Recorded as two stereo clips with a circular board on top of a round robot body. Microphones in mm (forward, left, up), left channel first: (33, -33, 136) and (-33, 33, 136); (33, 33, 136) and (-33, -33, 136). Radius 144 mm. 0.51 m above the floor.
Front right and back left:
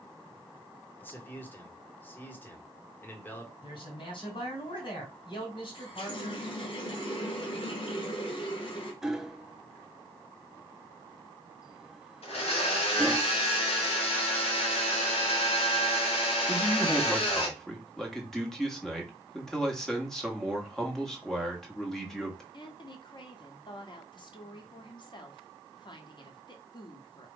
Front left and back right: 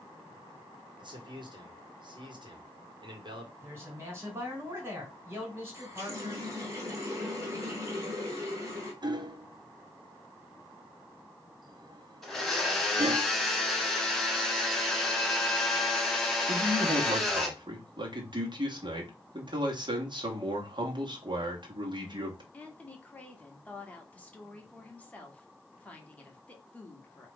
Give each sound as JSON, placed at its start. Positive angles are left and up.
{"t": 1.0, "sound": "a man speaking", "azimuth_deg": -115, "distance_m": 1.8}
{"t": 3.6, "sound": "a man speaking", "azimuth_deg": -70, "distance_m": 2.0}
{"t": 5.7, "sound": "a running tap", "azimuth_deg": -75, "distance_m": 1.9}
{"t": 9.0, "sound": "hammering", "azimuth_deg": -145, "distance_m": 0.8}
{"t": 12.2, "sound": "a blender", "azimuth_deg": -45, "distance_m": 1.3}
{"t": 16.5, "sound": "a man speaking", "azimuth_deg": -130, "distance_m": 1.7}
{"t": 22.5, "sound": "a woman speaking", "azimuth_deg": -30, "distance_m": 1.4}